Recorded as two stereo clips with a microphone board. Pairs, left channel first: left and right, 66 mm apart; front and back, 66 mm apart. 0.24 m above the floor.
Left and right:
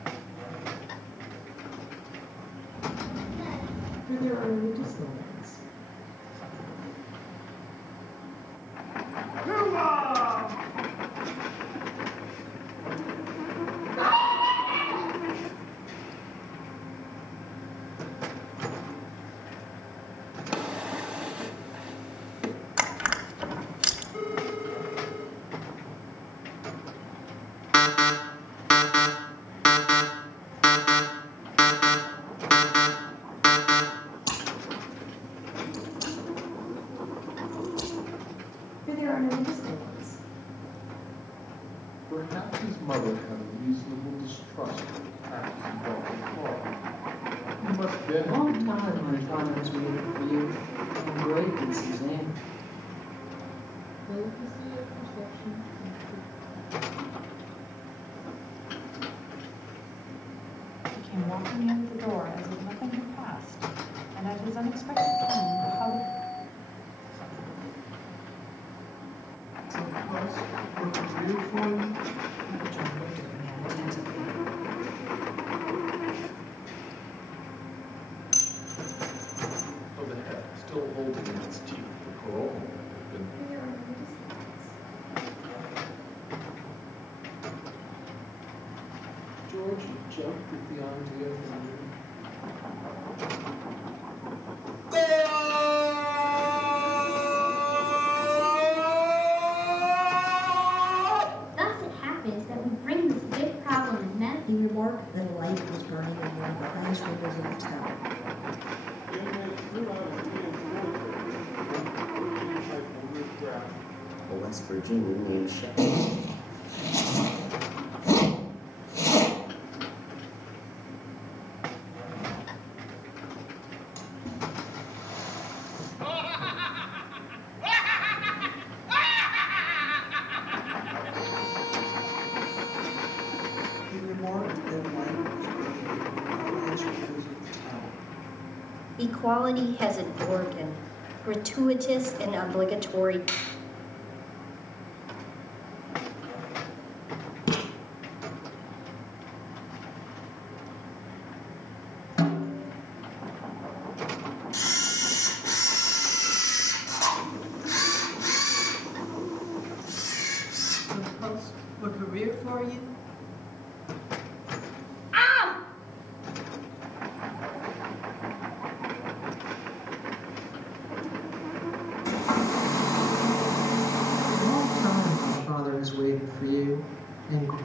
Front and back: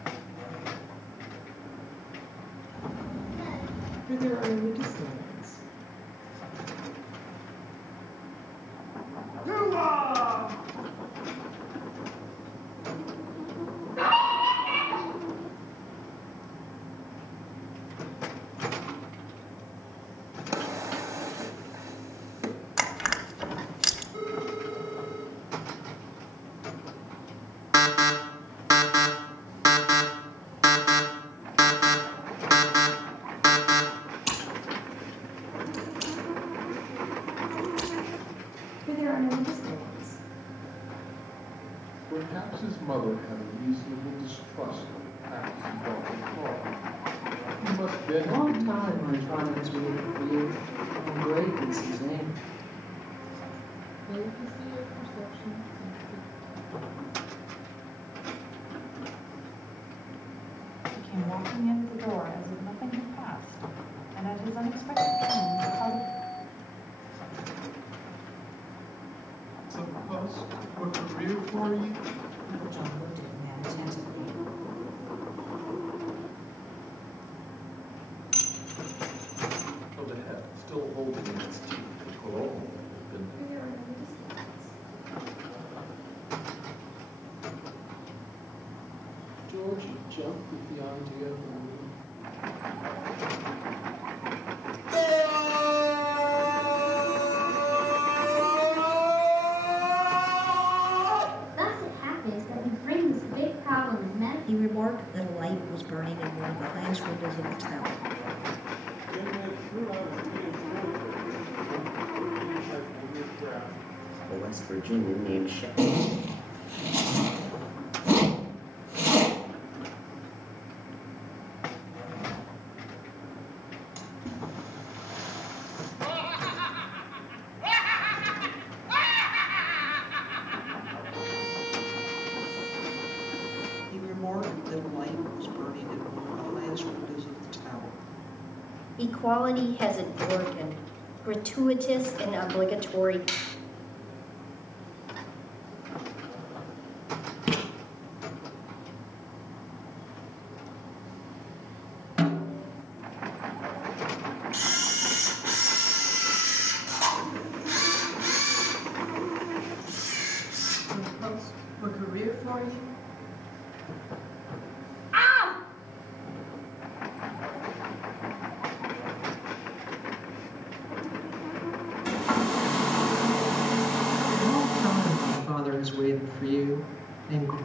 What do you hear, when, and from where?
2.7 s a child speaking: 75° left, 0.9 m; by 4.0 s 65° right, 0.9 m
4.1 s a woman speaking: 95° left, 3.5 m
9.4 s a shout: 150° left, 2.0 m
14.0 s a scream: 125° left, 5 m
20.5 s a drawer: 160° right, 0.5 m
22.8 s crushing: 105° right, 0.8 m
24.1 s a phone ringing: 155° right, 1.6 m
27.7 s an alarm: 165° left, 1.4 m
34.3 s scissors: 95° left, 3.5 m
38.9 s a woman speaking: 135° left, 4.5 m
42.1 s a man speaking: 130° left, 1.2 m
48.2 s a woman speaking: 160° left, 5.5 m
54.1 s a woman speaking: 95° left, 3 m
60.9 s a woman speaking: 30° left, 1.2 m
65.0 s a doorbell: 70° left, 1.5 m
69.7 s a man speaking: 105° left, 2.5 m
72.5 s a woman speaking: straight behind, 5 m
78.3 s dishes clattering: 85° left, 1.4 m
80.0 s a man speaking: 170° right, 1.8 m
83.4 s a woman speaking: 165° left, 3.5 m
89.5 s a woman speaking: 150° left, 5 m
94.9 s a shout: 175° right, 3 m
101.6 s a woman speaking: 160° right, 1.5 m
104.5 s a woman speaking: 95° left, 3 m
109.1 s a man speaking: 160° left, 4.5 m
114.3 s a man speaking: 120° left, 2.5 m
115.8 s a zipper: 130° left, 1.8 m
122.2 s a running tap: 160° left, 3 m
124.0 s a splash: 135° left, 2.5 m
126.0 s laughter: 155° right, 1.6 m
131.1 s a violin: 110° left, 3 m
133.9 s a woman speaking: 95° left, 1.9 m
139.0 s a woman speaking: 35° right, 0.9 m
143.3 s a finger snap: 70° left, 1.0 m
147.5 s writing: 95° left, 2.5 m
152.2 s a snare drum: 100° left, 2.5 m
154.5 s a camera shutter: 125° left, 2.5 m
160.9 s a man speaking: 160° right, 1.9 m
165.1 s a shout: 165° left, 1.1 m
172.1 s a hair dryer: 90° left, 2.0 m
174.4 s a woman speaking: 95° left, 2.5 m